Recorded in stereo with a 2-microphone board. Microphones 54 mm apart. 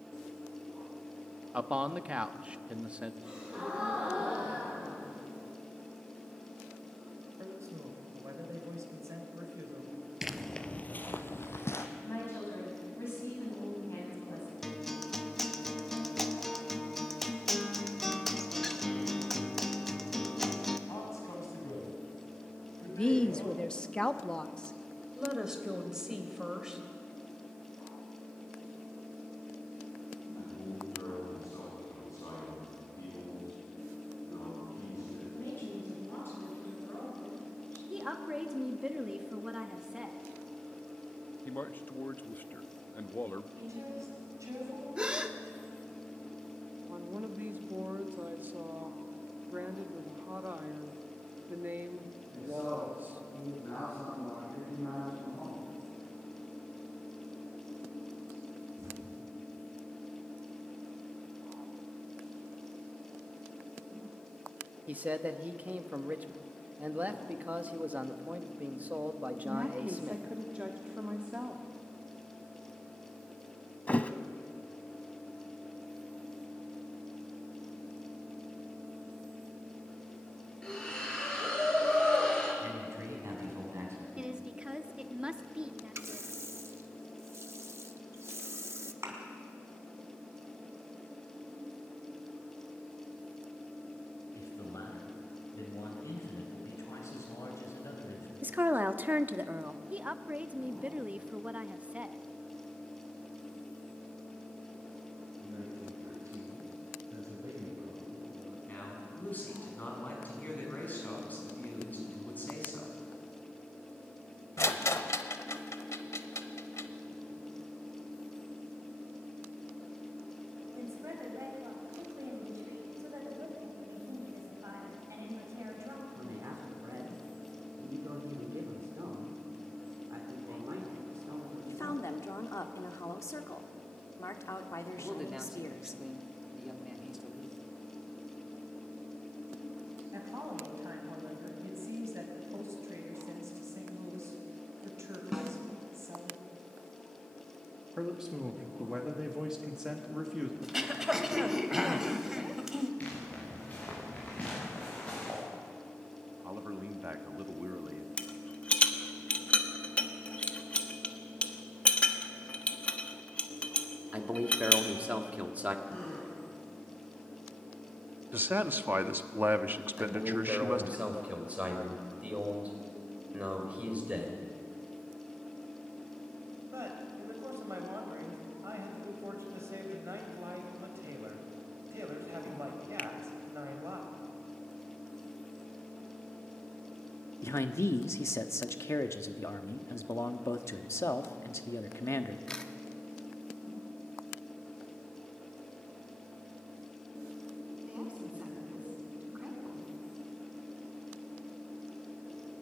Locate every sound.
1.5 s a man speaking: 20° right (ahead or behind), 0.8 m
3.2 s a gasp: 15° right (ahead or behind), 5.5 m
7.4 s a man speaking: 70° right (ahead or behind), 3.5 m
10.2 s footsteps: 10° right (ahead or behind), 0.8 m; by 11.9 s 55° left (ahead or behind), 1.8 m
12.0 s a woman speaking: 50° left (ahead or behind), 5.5 m
14.6 s a guitar: 5° left (ahead or behind), 1.0 m
20.9 s a man speaking: 75° left (ahead or behind), 6 m
22.9 s a woman speaking: 15° left (ahead or behind), 0.8 m
25.1 s a woman speaking: 10° right (ahead or behind), 2.5 m
30.4 s a man speaking: 80° left, 7 m
35.3 s a woman speaking: 40° left (ahead or behind), 10 m
37.9 s a woman speaking: 15° right (ahead or behind), 1.1 m
41.5 s a man speaking: 35° left (ahead or behind), 0.6 m
43.6 s a woman speaking: 80° right, 5.5 m
45.0 s a gasp: 20° right (ahead or behind), 1.0 m
46.9 s a woman speaking: 35° right (ahead or behind), 1.1 m
52.3 s a man speaking: 40° left (ahead or behind), 9.5 m
58.8 s an explosion: 65° right (ahead or behind), 5 m
64.9 s a man speaking: 30° right (ahead or behind), 1.0 m
69.5 s a woman speaking: 25° right (ahead or behind), 1.0 m
73.9 s a thud: 30° left (ahead or behind), 1.0 m
80.6 s a splash: 15° left (ahead or behind), 6 m
82.6 s a man speaking: 55° right (ahead or behind), 6 m
84.2 s a woman speaking: 20° right (ahead or behind), 1.1 m
86.0 s a running tap: 55° right (ahead or behind), 0.9 m
89.0 s a thud: 60° right (ahead or behind), 3 m
94.3 s a man speaking: 80° left, 3 m
98.4 s a woman speaking: 35° right (ahead or behind), 0.9 m
99.9 s a woman speaking: 25° right (ahead or behind), 0.5 m
105.4 s a man speaking: 75° right (ahead or behind), 4.5 m
108.7 s a man speaking: 30° left (ahead or behind), 6 m
114.6 s a rattle: 65° left (ahead or behind), 1.0 m
120.8 s a woman speaking: 60° right (ahead or behind), 5 m
126.2 s a man speaking: 60° right (ahead or behind), 2.5 m
131.7 s a woman speaking: 70° left (ahead or behind), 1.4 m
134.9 s a man speaking: 10° right (ahead or behind), 1.6 m
140.1 s a woman speaking: 65° right (ahead or behind), 4.5 m
145.3 s a snare drum: 5° right (ahead or behind), 2.5 m
148.0 s a man speaking: 10° right (ahead or behind), 1.3 m
150.6 s throat clearing: 10° right (ahead or behind), 1.5 m
153.0 s footsteps: 30° left (ahead or behind), 7 m; by 155.4 s 25° left (ahead or behind), 8 m
156.4 s a man speaking: 35° right (ahead or behind), 0.9 m
158.2 s a rattle: 25° left (ahead or behind), 1.2 m
164.1 s a man speaking: 30° right (ahead or behind), 1.4 m
165.8 s a gasp: 15° left (ahead or behind), 6 m
168.3 s a man speaking: 40° right (ahead or behind), 0.8 m
170.0 s a man speaking: 25° right (ahead or behind), 3 m
176.7 s a man speaking: 60° right (ahead or behind), 3.5 m
183.0 s a finger snap: 30° left (ahead or behind), 0.5 m
187.4 s a man speaking: 60° left (ahead or behind), 1.0 m
192.5 s a camera shutter: 15° left (ahead or behind), 1.1 m
197.9 s a woman speaking: 20° right (ahead or behind), 5.5 m